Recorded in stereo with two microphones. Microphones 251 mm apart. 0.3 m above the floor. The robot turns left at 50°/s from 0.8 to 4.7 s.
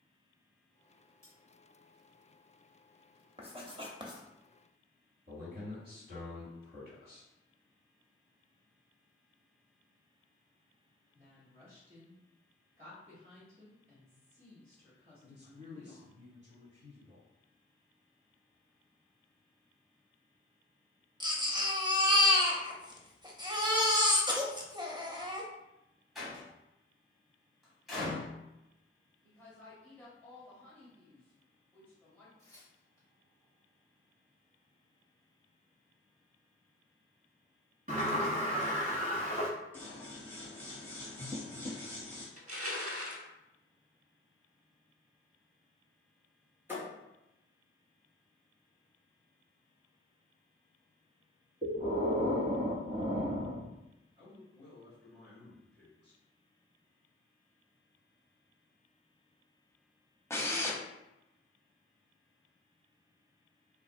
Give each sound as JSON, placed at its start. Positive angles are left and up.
{"t": 1.2, "sound": "cutlery clinking", "side_deg": 15, "distance_m": 1.6}
{"t": 3.4, "sound": "writing", "side_deg": -25, "distance_m": 0.6}
{"t": 5.3, "sound": "a man speaking", "side_deg": -40, "distance_m": 1.9}
{"t": 11.1, "sound": "a woman speaking", "side_deg": -35, "distance_m": 1.6}
{"t": 15.2, "sound": "a man speaking", "side_deg": -30, "distance_m": 1.1}
{"t": 21.2, "sound": "a baby crying", "side_deg": -20, "distance_m": 0.5}
{"t": 26.1, "sound": "a door slam", "side_deg": 0, "distance_m": 1.4}
{"t": 29.2, "sound": "a woman speaking", "side_deg": 5, "distance_m": 1.2}
{"t": 32.4, "sound": "tearing paper", "side_deg": 15, "distance_m": 1.8}
{"t": 37.9, "sound": "a sliding door", "side_deg": -35, "distance_m": 1.2}
{"t": 39.7, "sound": "scissors", "side_deg": 10, "distance_m": 1.9}
{"t": 42.4, "sound": "crushing", "side_deg": -65, "distance_m": 0.5}
{"t": 46.7, "sound": "a thud", "side_deg": -10, "distance_m": 1.4}
{"t": 51.6, "sound": "breathing", "side_deg": -25, "distance_m": 1.6}
{"t": 54.2, "sound": "a man speaking", "side_deg": -20, "distance_m": 1.4}
{"t": 60.3, "sound": "a drill", "side_deg": 10, "distance_m": 0.5}